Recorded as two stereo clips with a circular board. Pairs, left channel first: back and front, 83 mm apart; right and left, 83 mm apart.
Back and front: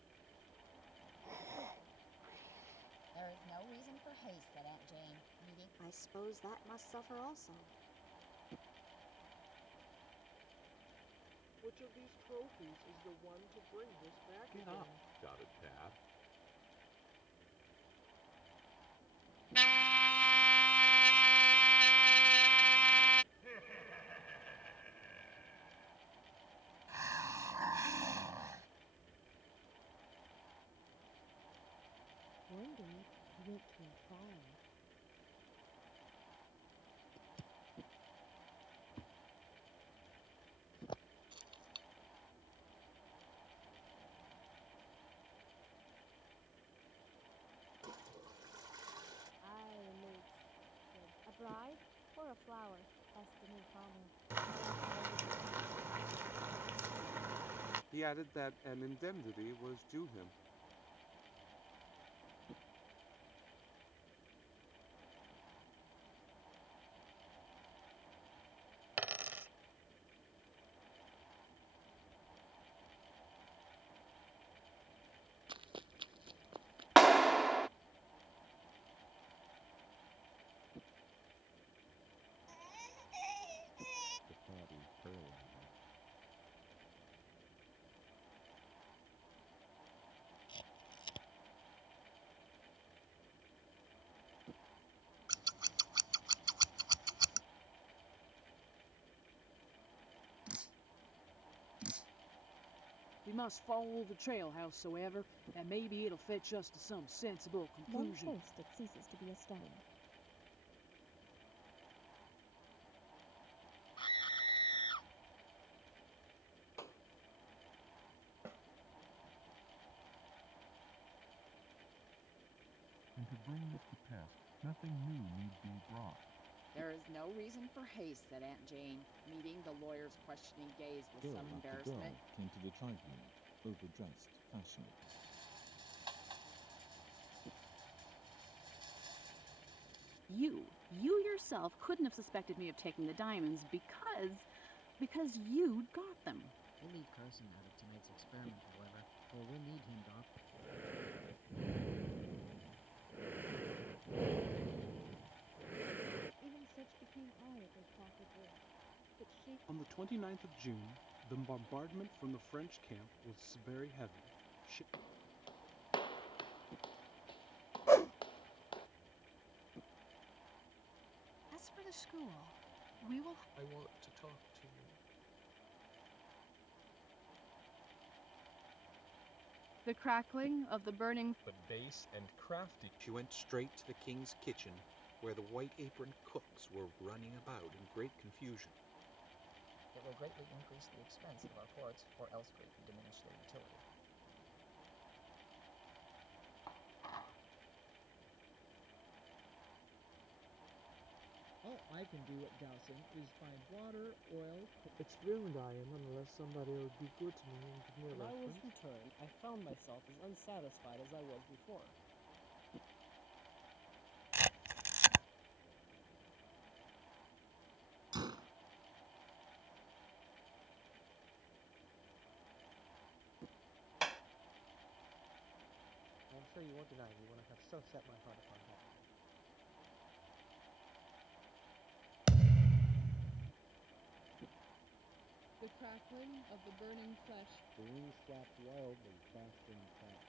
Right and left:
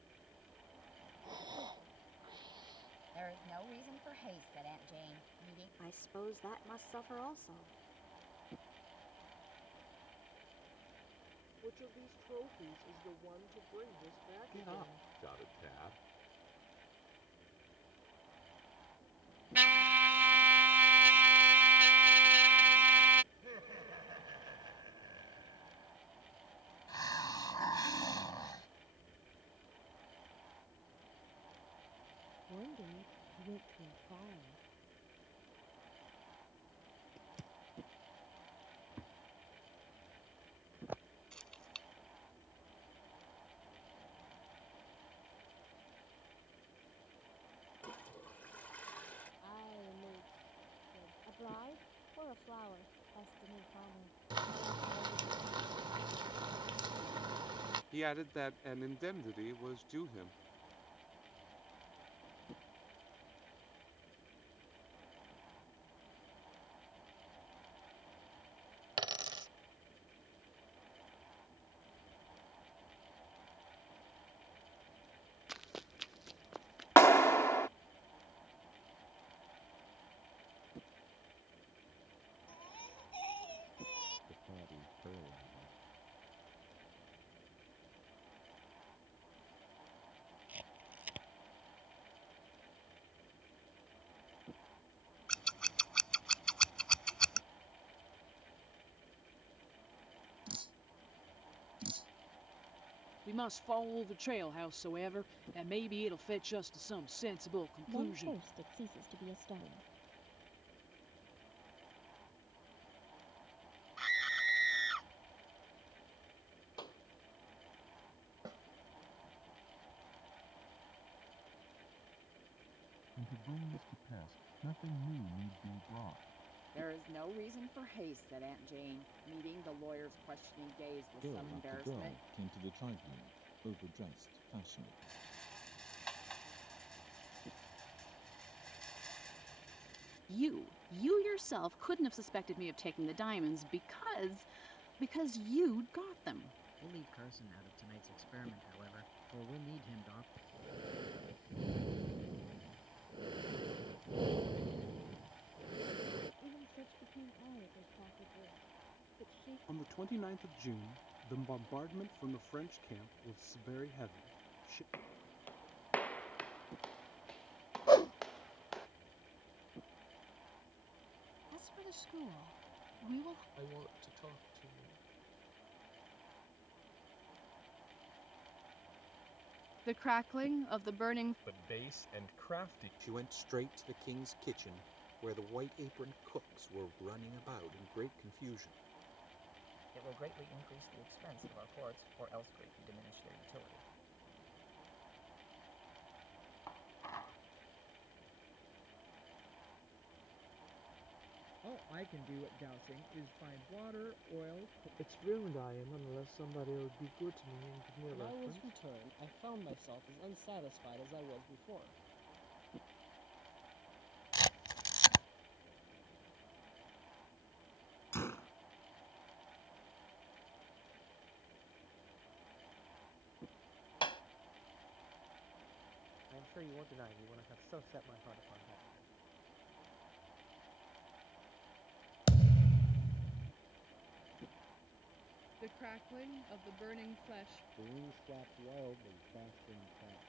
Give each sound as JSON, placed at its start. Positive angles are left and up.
{"t": 1.2, "sound": "breathing", "azimuth_deg": 55}
{"t": 3.1, "sound": "a woman speaking", "azimuth_deg": 160}
{"t": 5.8, "sound": "a woman speaking", "azimuth_deg": -155}
{"t": 11.6, "sound": "a woman speaking", "azimuth_deg": 70}
{"t": 14.5, "sound": "a man speaking", "azimuth_deg": -125}
{"t": 19.6, "sound": "a trumpet", "azimuth_deg": 125}
{"t": 23.3, "sound": "laughter", "azimuth_deg": 105}
{"t": 26.9, "sound": "a hiss", "azimuth_deg": -50}
{"t": 32.5, "sound": "a woman speaking", "azimuth_deg": 155}
{"t": 37.2, "sound": "a crack", "azimuth_deg": 175}
{"t": 39.0, "sound": "a thud", "azimuth_deg": 160}
{"t": 41.3, "sound": "keys jangling", "azimuth_deg": -10}
{"t": 47.8, "sound": "a toilet flushing", "azimuth_deg": -20}
{"t": 49.4, "sound": "a woman speaking", "azimuth_deg": -60}
{"t": 51.3, "sound": "a woman speaking", "azimuth_deg": -75}
{"t": 54.3, "sound": "frying", "azimuth_deg": 60}
{"t": 57.9, "sound": "a man speaking", "azimuth_deg": -175}
{"t": 69.0, "sound": "a dropped coin", "azimuth_deg": 65}
{"t": 75.5, "sound": "running footsteps", "azimuth_deg": 0}
{"t": 77.0, "sound": "a clap", "azimuth_deg": -85}
{"t": 82.5, "sound": "a baby crying", "azimuth_deg": -90}
{"t": 84.3, "sound": "a man speaking", "azimuth_deg": 80}
{"t": 90.5, "sound": "a camera shutter", "azimuth_deg": 160}
{"t": 95.3, "sound": "scissors", "azimuth_deg": -15}
{"t": 100.5, "sound": "dripping", "azimuth_deg": 75}
{"t": 103.3, "sound": "a woman speaking", "azimuth_deg": -175}
{"t": 107.9, "sound": "a woman speaking", "azimuth_deg": 125}
{"t": 114.0, "sound": "a scream", "azimuth_deg": 180}
{"t": 116.8, "sound": "a clap", "azimuth_deg": -125}
{"t": 118.5, "sound": "a snare drum", "azimuth_deg": 55}
{"t": 123.2, "sound": "a man speaking", "azimuth_deg": -65}
{"t": 126.7, "sound": "a woman speaking", "azimuth_deg": 95}
{"t": 131.2, "sound": "a man speaking", "azimuth_deg": 45}
{"t": 135.0, "sound": "a rattle", "azimuth_deg": -10}
{"t": 140.3, "sound": "a woman speaking", "azimuth_deg": -15}
{"t": 146.8, "sound": "a man speaking", "azimuth_deg": -170}
{"t": 150.4, "sound": "breathing", "azimuth_deg": 65}
{"t": 156.4, "sound": "a woman speaking", "azimuth_deg": -80}
{"t": 159.7, "sound": "a man speaking", "azimuth_deg": -110}
{"t": 164.9, "sound": "footsteps", "azimuth_deg": -155}
{"t": 167.9, "sound": "a whoosh", "azimuth_deg": -125}
{"t": 171.5, "sound": "a woman speaking", "azimuth_deg": 95}
{"t": 173.6, "sound": "a woman speaking", "azimuth_deg": 90}
{"t": 179.9, "sound": "a woman speaking", "azimuth_deg": -5}
{"t": 181.5, "sound": "a man speaking", "azimuth_deg": -145}
{"t": 183.0, "sound": "a man speaking", "azimuth_deg": 100}
{"t": 189.9, "sound": "a man speaking", "azimuth_deg": 25}
{"t": 196.7, "sound": "dishes clattering", "azimuth_deg": -145}
{"t": 201.6, "sound": "a woman speaking", "azimuth_deg": 20}
{"t": 205.0, "sound": "a woman speaking", "azimuth_deg": -25}
{"t": 208.1, "sound": "a man speaking", "azimuth_deg": 115}
{"t": 214.3, "sound": "a camera shutter", "azimuth_deg": -60}
{"t": 218.1, "sound": "a gunshot", "azimuth_deg": -30}
{"t": 224.0, "sound": "a clap", "azimuth_deg": -90}
{"t": 226.3, "sound": "a man speaking", "azimuth_deg": 25}
{"t": 232.3, "sound": "a thud", "azimuth_deg": -80}
{"t": 235.6, "sound": "a woman speaking", "azimuth_deg": 5}
{"t": 237.8, "sound": "a man speaking", "azimuth_deg": 40}